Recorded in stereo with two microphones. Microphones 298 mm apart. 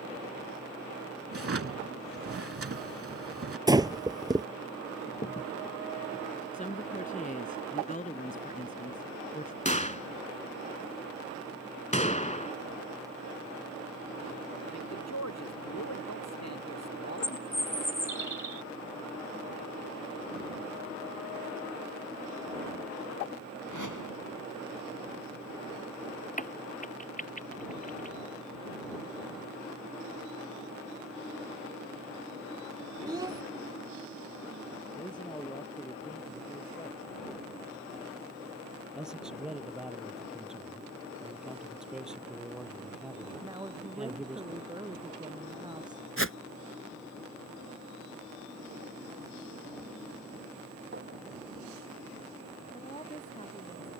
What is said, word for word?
Some of the crotchets, the elder ones for instance, were Essex dreaded the battle with the King's Army, on account of its great superiority in cavalry. Now, if you wait till we early to get in the house. All this happiness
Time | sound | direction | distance
1.3 | a drawer | 50° right (ahead or behind) | ?
3.7 | breathing | 15° right (ahead or behind) | ?
5.1 | a crack | 30° left (ahead or behind) | ?
6.5 | a woman speaking | 25° left (ahead or behind) | ?
9.7 | a gunshot | 25° left (ahead or behind) | ?
14.7 | a man speaking | 60° left (ahead or behind) | ?
17.2 | a bird | 45° left (ahead or behind) | ?
23.6 | a whoosh | 85° left | ?
26.4 | a crack | 25° left (ahead or behind) | ?
33.1 | a child speaking | 15° right (ahead or behind) | ?
35.0 | a man speaking | 15° left (ahead or behind) | ?
39.0 | a man speaking | centre (ahead or behind) | ?
43.4 | a woman speaking | 15° right (ahead or behind) | ?
46.2 | a whoosh | 45° left (ahead or behind) | ?
50.9 | a clink | 40° right (ahead or behind) | ?
52.7 | a woman speaking | 20° left (ahead or behind) | ?